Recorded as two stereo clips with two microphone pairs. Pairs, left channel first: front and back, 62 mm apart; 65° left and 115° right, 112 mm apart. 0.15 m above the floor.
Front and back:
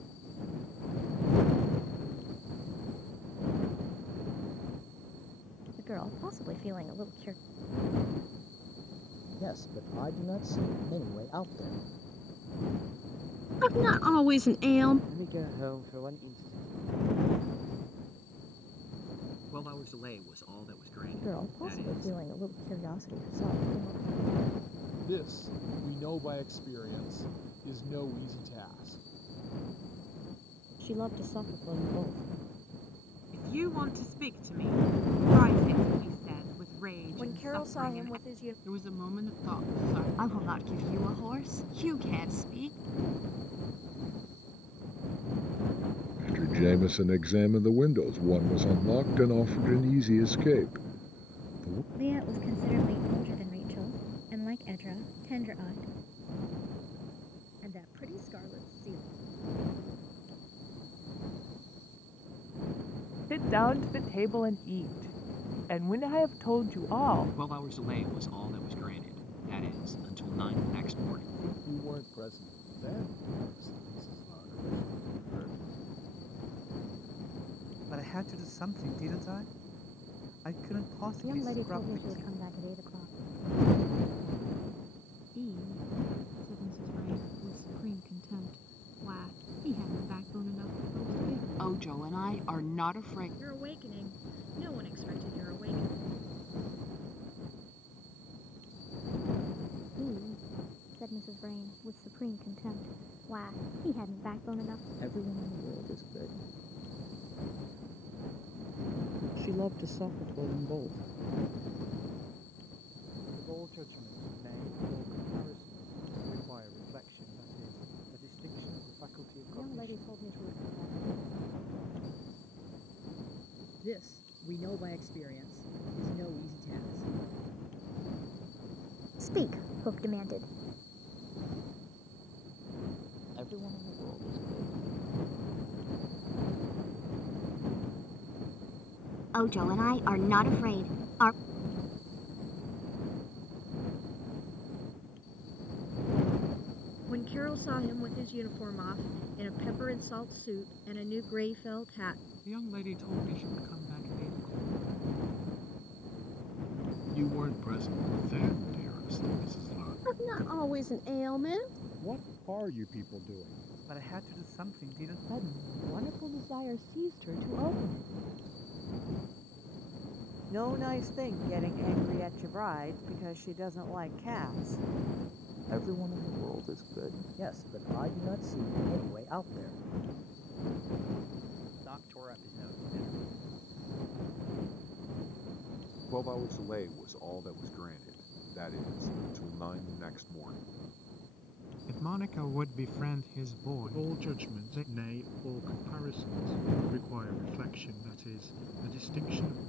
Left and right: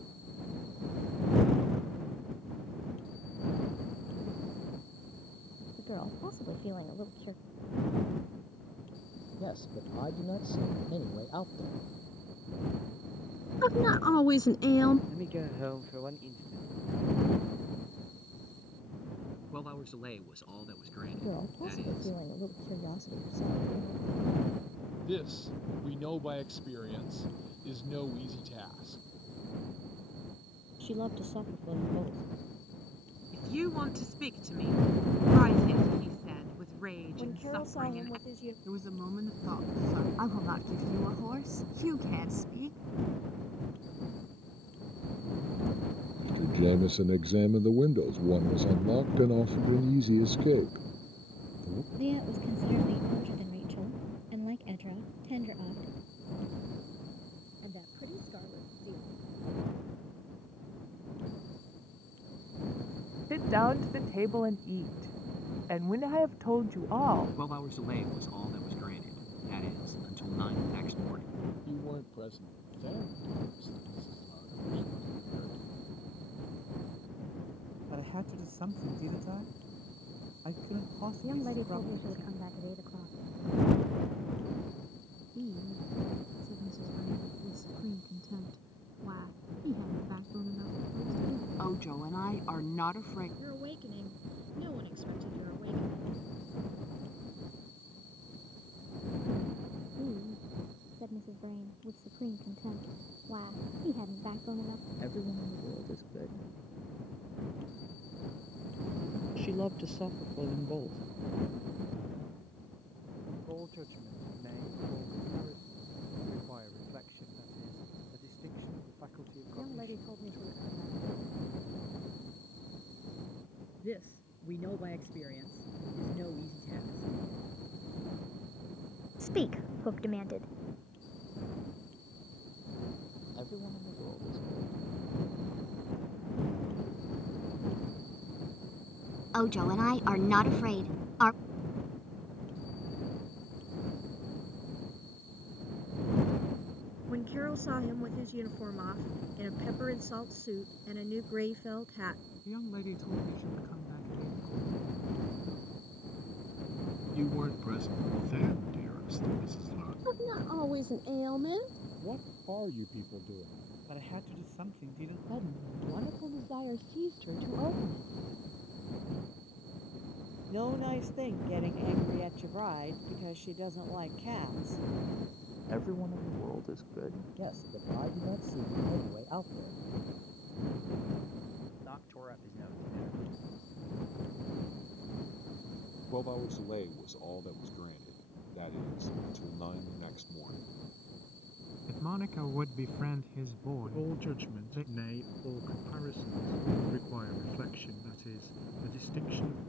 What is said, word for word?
The girl, possibly feeling a little curious. Yes, but I do not see any way out there. I'm not always an elm. Let me go home for one instant. Twelve hours delay was all that was granted. The girl, possibly feeling a little curiosity herself. This, we know by experience, is no easy task. She loved to suffer for them both. If you want to speak to me, write it, he said, with rage when and Carol saw him with his youth. There was a moment of thoughtful. I will not give you a horse. You can't speak. Mister Jameson examined the windows. One was unlocked and offered an easy escape. Leah was considerably older than Rachel, and like Edra, tender-eyed. And that pretty scarlet seal. Sit down to the table and eat. And when I have told you all... Twelve hours delay was all that was granted. That is, until nine the next morning. You weren't present then, But I had to do something, didn't I? I couldn't possibly... The young lady told me she would come back at eight o'clock. Eve, said Missus Wright with supreme contempt. Why, he hadn't backbone enough to close the gate. Ojo and I are not afraid. You're awakening. No one expected your awakening. Eve, said Missus Vrain with supreme contempt. Why, he hadn't backbone enough. Everyone in the world is good. She loved to suffer for them both. With all judgment, nay, all comparison, require reflection, that is, a distinction of the faculty of cognition. The young lady told me she would come back. This, we know by experience, is no easy task. Speak, Hook demanded. Everyone in the world is good. Ojo and I are not afraid. Are When Carol saw him with his uniform off, in a pepper and salt suit and a new gray felt hat. The young lady told me she would come back at eight o'clock. You weren't present then, dearest, Missus Lund. I'm not always an ailment. What are you people doing? But I had to do something, didn't I? Suddenly, wonderful desire seized her to open. No nice thing getting angry at your bride because she doesn't like cats. Everyone in the world is good. Yes, but I do not see any way out there. Doc tore up his nose. Twelve hours delay was all that was granted. That is, until nine the next morning. If Monica would befriend his boy, all judgment, nay, all comparisons, require reflection, that is, a distinction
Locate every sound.
5.8 s a woman speaking: 100° left; by 7.3 s 110° left
9.4 s a man speaking: 20° left
13.6 s a woman speaking: 95° left
15.1 s a man speaking: 170° left
19.5 s a man speaking: 10° right
21.1 s a woman speaking: 50° left
25.1 s a man speaking: 30° right
30.8 s a woman speaking: 135° right
33.3 s a woman speaking: 165° left
37.2 s a woman speaking: 85° left
38.6 s a woman speaking: 125° right
40.2 s a woman speaking: 120° right
46.2 s a man speaking: 115° right
51.9 s a woman speaking: 125° right
57.6 s a woman speaking: 155° right
63.3 s a woman speaking: 50° right
67.4 s a man speaking: 45° left
71.7 s a man speaking: 35° left
77.9 s a man speaking: 85° right
81.2 s a woman speaking: 170° right
85.3 s a woman speaking: 135° right
91.6 s a woman speaking: 60° left
93.4 s a woman speaking: 120° right
100.0 s a woman speaking: 90° right
105.0 s a woman speaking: 5° left
109.4 s a woman speaking: 160° left
113.4 s a man speaking: 175° right
119.5 s a woman speaking: 40° right
123.8 s a man speaking: 5° right
129.2 s a woman speaking: 150° left
133.3 s a woman speaking: 115° left
139.3 s a woman speaking: 15° right
147.1 s a woman speaking: 55° right
152.4 s a woman speaking: 75° left
157.1 s a man speaking: 45° right
160.1 s a woman speaking: 75° right
162.0 s a man speaking: 110° right
163.9 s a man speaking: 130° right
165.3 s a woman speaking: 165° right
170.5 s a woman speaking: 130° right
175.7 s a woman speaking: 145° left
177.4 s a man speaking: 90° right
181.8 s a man speaking: 130° left
186.1 s a man speaking: 50° left
191.9 s a man speaking: 70° right
193.8 s a man speaking: 125° left